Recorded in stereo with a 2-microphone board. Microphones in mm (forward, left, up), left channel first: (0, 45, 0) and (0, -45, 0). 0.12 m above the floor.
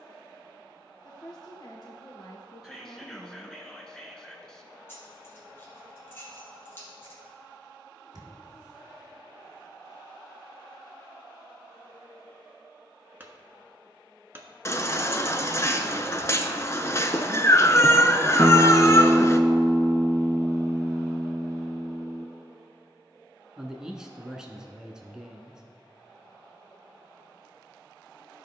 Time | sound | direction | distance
1.0 | a woman speaking | 50° left (ahead or behind) | 3 m
2.6 | whispering | 5° left (ahead or behind) | 1.5 m
4.9 | keys jangling | 25° left (ahead or behind) | 2.5 m
8.1 | a thud | 45° right (ahead or behind) | 1.8 m
13.2 | a clunk | 20° right (ahead or behind) | 1.2 m
14.7 | a baby crying | 35° left (ahead or behind) | 0.6 m
18.4 | a guitar | 15° right (ahead or behind) | 0.7 m
23.6 | a man speaking | 10° right (ahead or behind) | 1.1 m